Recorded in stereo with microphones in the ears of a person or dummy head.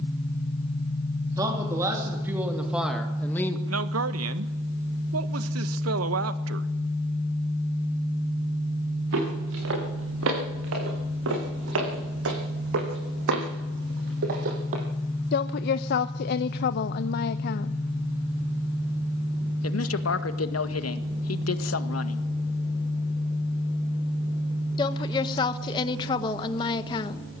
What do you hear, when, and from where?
1.4 s a man speaking: 20° right (ahead or behind), 3.5 m; by 3.6 s 15° left (ahead or behind), 1.8 m
3.7 s a man speaking: 80° right, 1.5 m
9.1 s footsteps: 75° right (ahead or behind), 8.5 m; by 14.9 s 45° right (ahead or behind), 3 m
15.3 s a woman speaking: 60° left (ahead or behind), 0.8 m
19.6 s a man speaking: 80° left, 1.8 m
24.8 s a woman speaking: 20° left (ahead or behind), 1.1 m